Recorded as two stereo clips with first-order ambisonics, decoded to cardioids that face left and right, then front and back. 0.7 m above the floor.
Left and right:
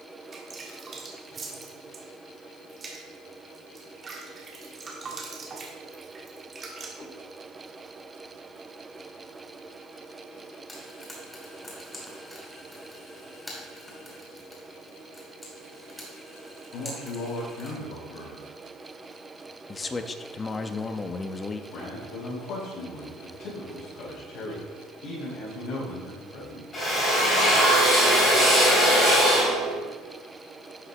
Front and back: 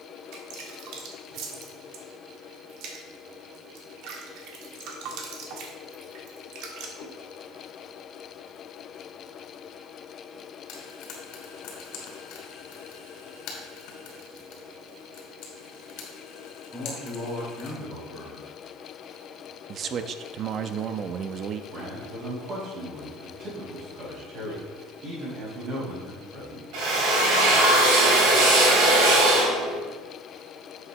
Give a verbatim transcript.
He switched to Mars Normal when he was weak. But unquestionably, a typical Scottish Terrier, even as we know them at present.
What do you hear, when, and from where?
0.3 s dripping: 160° right, 1.5 m
7.0 s a cat meowing: 25° left, 2 m
10.7 s frying: 15° left, 3 m
16.7 s a man speaking: 100° left, 4.5 m
19.7 s a man speaking: 150° left, 0.5 m
21.7 s a man speaking: 125° left, 4.5 m
26.7 s a drill: 155° left, 4 m